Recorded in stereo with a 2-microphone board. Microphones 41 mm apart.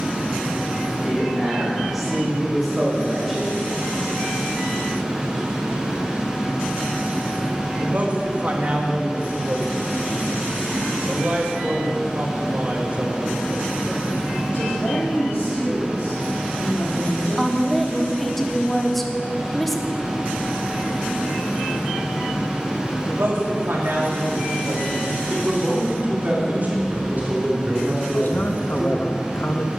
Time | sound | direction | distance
1.0 | a woman speaking | 5° right (ahead or behind) | 4.5 m
7.8 | a man speaking | 35° right (ahead or behind) | 1.7 m
14.5 | a woman speaking | 90° left | 2 m
17.4 | a woman speaking | 5° left (ahead or behind) | 1.3 m
23.0 | a man speaking | 75° right (ahead or behind) | 3 m
25.3 | a man speaking | 45° right (ahead or behind) | 2.5 m
28.0 | a man speaking | 55° left (ahead or behind) | 1.0 m